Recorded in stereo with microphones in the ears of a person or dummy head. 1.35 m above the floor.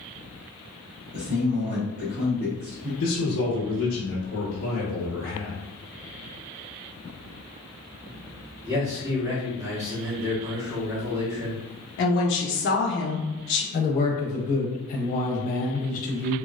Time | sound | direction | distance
1.1 | a man speaking | 45° right (ahead or behind) | 0.9 m
3.0 | a man speaking | 75° left (ahead or behind) | 1.0 m
8.6 | a man speaking | 20° right (ahead or behind) | 1.4 m
12.0 | a woman speaking | 50° left (ahead or behind) | 0.7 m
13.7 | a man speaking | 40° left (ahead or behind) | 0.8 m